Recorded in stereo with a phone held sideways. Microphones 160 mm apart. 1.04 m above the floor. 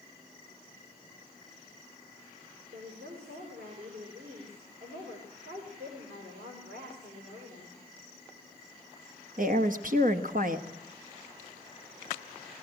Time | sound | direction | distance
2.7 | a woman speaking | 70° right (ahead or behind) | 4 m
9.4 | a woman speaking | 55° right (ahead or behind) | 1.2 m